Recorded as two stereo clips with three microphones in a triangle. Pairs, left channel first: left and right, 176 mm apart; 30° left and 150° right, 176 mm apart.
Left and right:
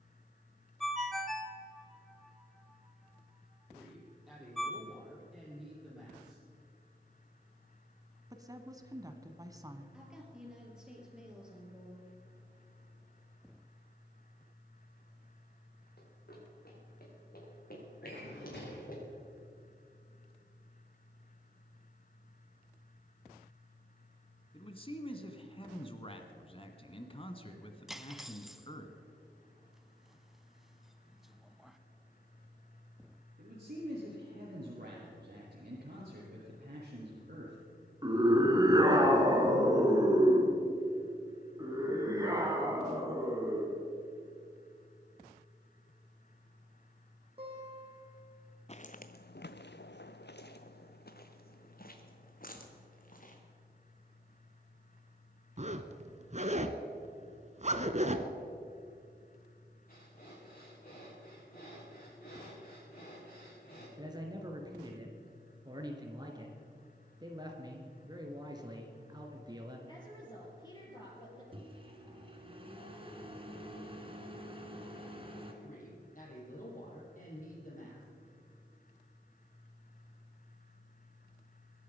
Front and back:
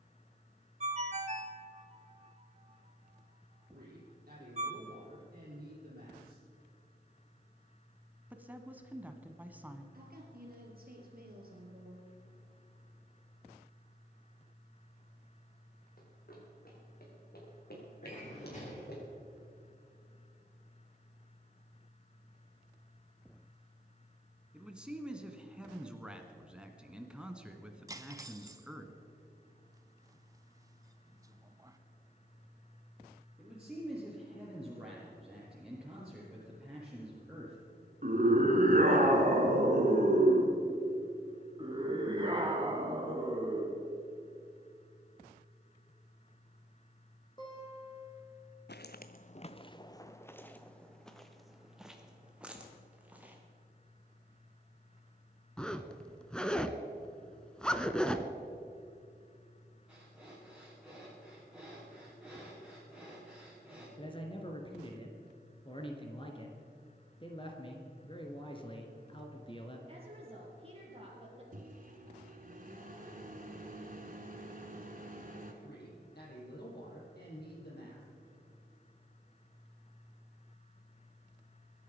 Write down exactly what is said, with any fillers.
Add a little water and knead the mass. But Zeb was conducted by Sonic. I've got the United States mails on board. It would seem as if heaven's wrath was acting in concert with the passions of earth. It would seem as if heaven's wrath was acting in concert with the passions of earth. But as I never repeated it, or anything like it, they left me, very wisely, out of the eleven. As a result, Peter got what the... three. Add a little water and knead the mass.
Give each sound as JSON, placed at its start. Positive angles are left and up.
{"t": 0.8, "sound": "a ringtone", "azimuth_deg": 180, "distance_m": 1.2}
{"t": 3.7, "sound": "a man speaking", "azimuth_deg": 180, "distance_m": 5.0}
{"t": 8.3, "sound": "a woman speaking", "azimuth_deg": -85, "distance_m": 1.1}
{"t": 9.9, "sound": "a woman speaking", "azimuth_deg": -175, "distance_m": 3.5}
{"t": 16.0, "sound": "running footsteps", "azimuth_deg": 65, "distance_m": 5.0}
{"t": 18.0, "sound": "a drawer", "azimuth_deg": 80, "distance_m": 6.0}
{"t": 24.5, "sound": "a man speaking", "azimuth_deg": 130, "distance_m": 1.4}
{"t": 27.9, "sound": "cutlery clinking", "azimuth_deg": -175, "distance_m": 0.6}
{"t": 33.4, "sound": "a man speaking", "azimuth_deg": -65, "distance_m": 3.0}
{"t": 38.0, "sound": "a scream", "azimuth_deg": -150, "distance_m": 2.5}
{"t": 41.6, "sound": "a scream", "azimuth_deg": -135, "distance_m": 1.7}
{"t": 47.4, "sound": "a guitar", "azimuth_deg": -35, "distance_m": 4.5}
{"t": 48.7, "sound": "footsteps", "azimuth_deg": 40, "distance_m": 0.6}
{"t": 55.6, "sound": "a zipper", "azimuth_deg": -55, "distance_m": 0.8}
{"t": 59.9, "sound": "breathing", "azimuth_deg": 125, "distance_m": 7.5}
{"t": 64.0, "sound": "a man speaking", "azimuth_deg": -30, "distance_m": 2.0}
{"t": 69.9, "sound": "a woman speaking", "azimuth_deg": 155, "distance_m": 4.5}
{"t": 71.5, "sound": "a microwave", "azimuth_deg": -140, "distance_m": 1.9}
{"t": 75.6, "sound": "a man speaking", "azimuth_deg": 50, "distance_m": 5.0}